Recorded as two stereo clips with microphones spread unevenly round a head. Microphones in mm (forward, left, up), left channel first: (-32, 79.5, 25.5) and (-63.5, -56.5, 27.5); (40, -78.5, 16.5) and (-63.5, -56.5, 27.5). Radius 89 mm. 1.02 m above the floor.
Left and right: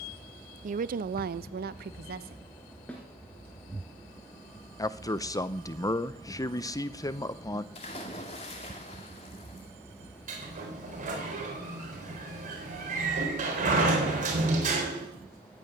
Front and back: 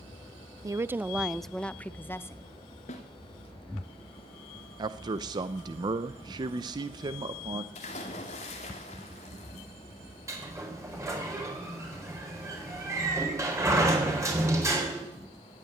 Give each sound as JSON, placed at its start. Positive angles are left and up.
{"t": 0.6, "sound": "a woman speaking", "azimuth_deg": -130, "distance_m": 0.6}
{"t": 2.9, "sound": "a snare drum", "azimuth_deg": -5, "distance_m": 2.0}
{"t": 4.8, "sound": "a man speaking", "azimuth_deg": 130, "distance_m": 0.6}
{"t": 7.8, "sound": "a splash", "azimuth_deg": 20, "distance_m": 1.8}
{"t": 10.3, "sound": "a sliding door", "azimuth_deg": -130, "distance_m": 4.5}